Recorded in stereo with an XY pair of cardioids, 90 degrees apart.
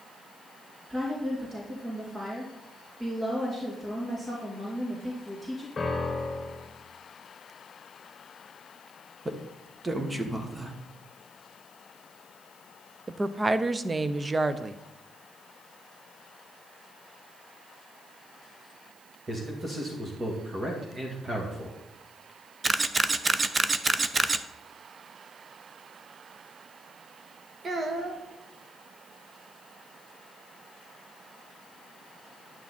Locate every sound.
0.9 s a woman speaking: 30° right, 3 m
5.8 s a piano: 25° left, 1.8 m
9.2 s a man speaking: 20° right, 1.4 m
13.1 s a woman speaking: 25° right, 0.7 m
19.3 s a man speaking: 40° right, 2 m
22.6 s a camera shutter: 35° right, 0.5 m
27.6 s a child speaking: 45° right, 1.9 m